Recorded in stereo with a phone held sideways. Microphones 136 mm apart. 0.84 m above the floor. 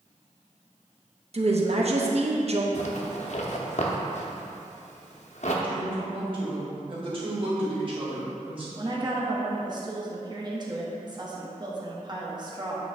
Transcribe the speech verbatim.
To His Majesty John. And the two looked at each other. When I got up on one of the stools and peered into it, I saw some quilts and a pile of straw.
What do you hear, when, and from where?
1.3 s a woman speaking: 50° right (ahead or behind), 0.8 m
2.7 s a zipper: 60° left (ahead or behind), 0.7 m
5.6 s a woman speaking: 40° right (ahead or behind), 2.0 m
8.8 s a woman speaking: 30° right (ahead or behind), 1.1 m